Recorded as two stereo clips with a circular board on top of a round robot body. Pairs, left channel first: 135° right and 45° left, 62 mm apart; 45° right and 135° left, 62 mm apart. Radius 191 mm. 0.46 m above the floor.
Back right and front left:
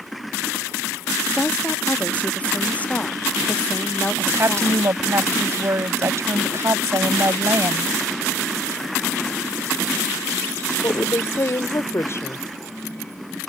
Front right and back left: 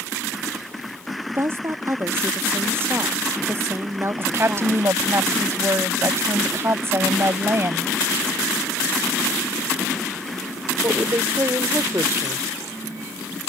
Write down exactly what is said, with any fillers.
Does that other see the same star, the same melting sky? Captain Nemo pronounced these words. I turned to Conseil and Ned Land. What would they say in literature?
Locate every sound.
1.3 s a woman speaking: 165° left
4.2 s a woman speaking: 85° left
10.8 s a woman speaking: straight behind